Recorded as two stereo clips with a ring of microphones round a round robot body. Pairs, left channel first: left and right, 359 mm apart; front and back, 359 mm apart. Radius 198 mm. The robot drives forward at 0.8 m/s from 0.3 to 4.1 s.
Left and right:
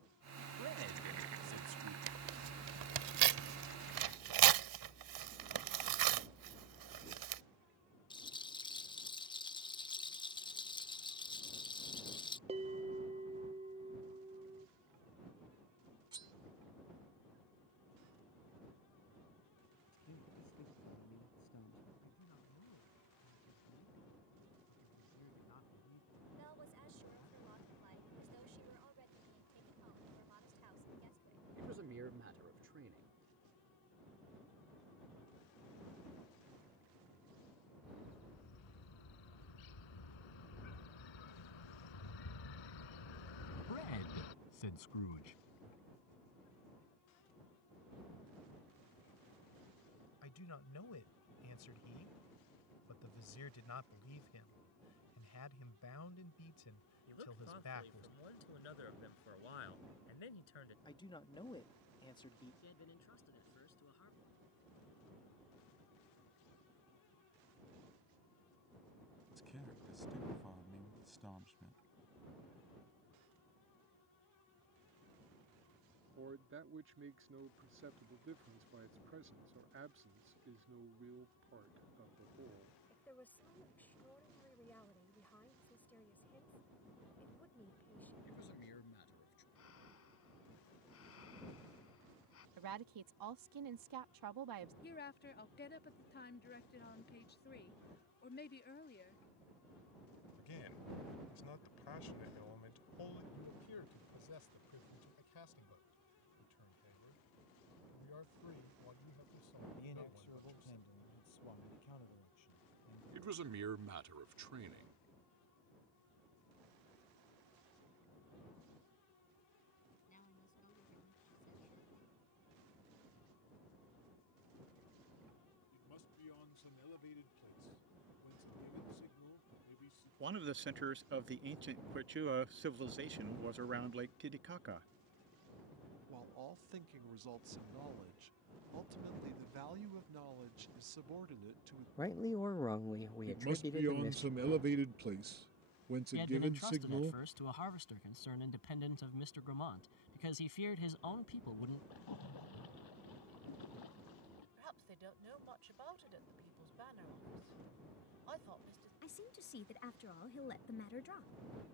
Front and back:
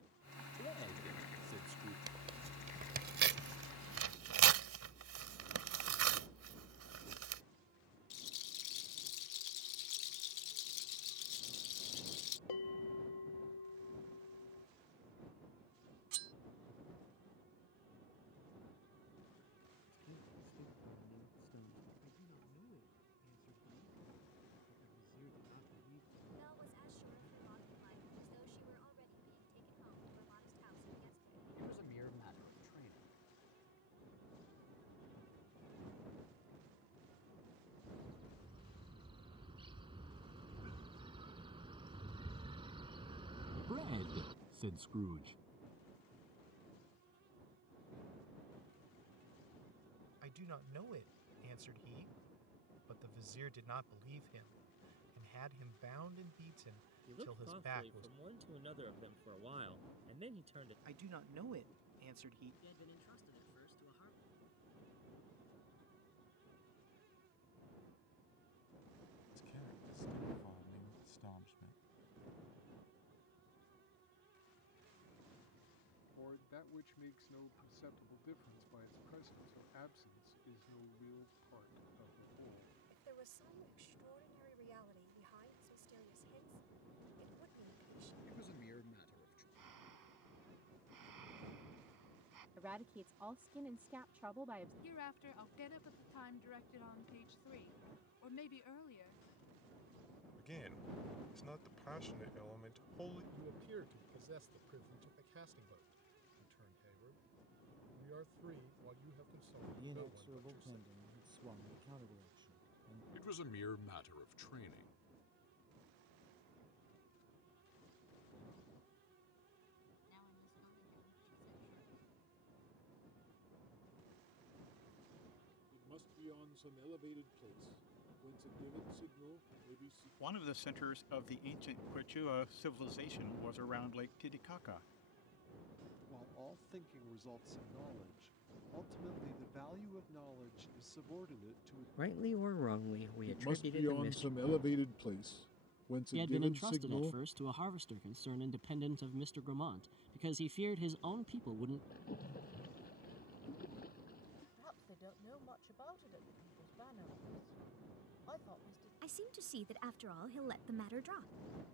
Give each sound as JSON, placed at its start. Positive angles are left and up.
{"t": 0.6, "sound": "a man speaking", "azimuth_deg": -70}
{"t": 2.1, "sound": "tearing paper", "azimuth_deg": -100}
{"t": 8.1, "sound": "a rattle", "azimuth_deg": 15}
{"t": 12.5, "sound": "a bell", "azimuth_deg": -15}
{"t": 16.1, "sound": "cutlery clinking", "azimuth_deg": -170}
{"t": 19.9, "sound": "a man speaking", "azimuth_deg": 50}
{"t": 22.0, "sound": "a man speaking", "azimuth_deg": 65}
{"t": 26.4, "sound": "a woman speaking", "azimuth_deg": -130}
{"t": 31.6, "sound": "a man speaking", "azimuth_deg": -35}
{"t": 37.8, "sound": "a bird", "azimuth_deg": 105}
{"t": 43.7, "sound": "a man speaking", "azimuth_deg": 105}
{"t": 50.2, "sound": "a man speaking", "azimuth_deg": 140}
{"t": 57.1, "sound": "a man speaking", "azimuth_deg": 105}
{"t": 60.9, "sound": "a man speaking", "azimuth_deg": 165}
{"t": 62.6, "sound": "a man speaking", "azimuth_deg": 45}
{"t": 69.3, "sound": "a man speaking", "azimuth_deg": 0}
{"t": 76.2, "sound": "a man speaking", "azimuth_deg": -35}
{"t": 82.9, "sound": "a woman speaking", "azimuth_deg": 175}
{"t": 88.2, "sound": "a man speaking", "azimuth_deg": 65}
{"t": 89.5, "sound": "breathing", "azimuth_deg": 145}
{"t": 92.6, "sound": "a woman speaking", "azimuth_deg": -95}
{"t": 94.8, "sound": "a woman speaking", "azimuth_deg": 30}
{"t": 100.4, "sound": "a man speaking", "azimuth_deg": 90}
{"t": 103.3, "sound": "a man speaking", "azimuth_deg": 125}
{"t": 109.8, "sound": "a man speaking", "azimuth_deg": 100}
{"t": 113.1, "sound": "a man speaking", "azimuth_deg": -50}
{"t": 120.1, "sound": "a woman speaking", "azimuth_deg": 20}
{"t": 125.7, "sound": "a man speaking", "azimuth_deg": 105}
{"t": 130.2, "sound": "a man speaking", "azimuth_deg": -35}
{"t": 136.1, "sound": "a man speaking", "azimuth_deg": -90}
{"t": 142.0, "sound": "a man speaking", "azimuth_deg": 15}
{"t": 143.3, "sound": "a man speaking", "azimuth_deg": -65}
{"t": 146.1, "sound": "a man speaking", "azimuth_deg": 105}
{"t": 151.9, "sound": "a splash", "azimuth_deg": 65}
{"t": 154.6, "sound": "a woman speaking", "azimuth_deg": -80}
{"t": 159.0, "sound": "a woman speaking", "azimuth_deg": 140}